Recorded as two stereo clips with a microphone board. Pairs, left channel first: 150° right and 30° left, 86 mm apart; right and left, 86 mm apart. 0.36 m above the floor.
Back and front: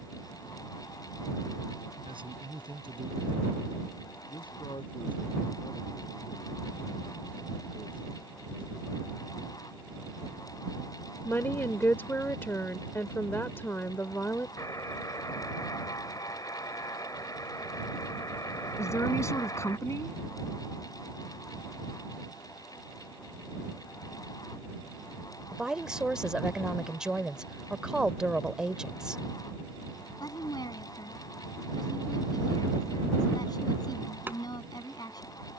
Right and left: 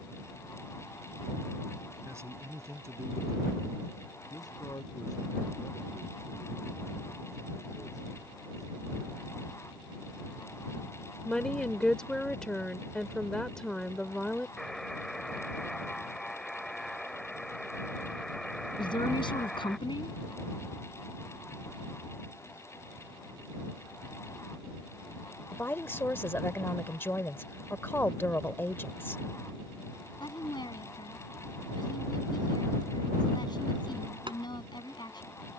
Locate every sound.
2.0 s a man speaking: 35° left
4.3 s a man speaking: 135° right
11.2 s a woman speaking: 160° right
14.6 s a buzzer: 175° right
18.8 s a woman speaking: 95° right
25.5 s a woman speaking: 45° right
30.2 s a woman speaking: 115° right
34.3 s boiling: 100° left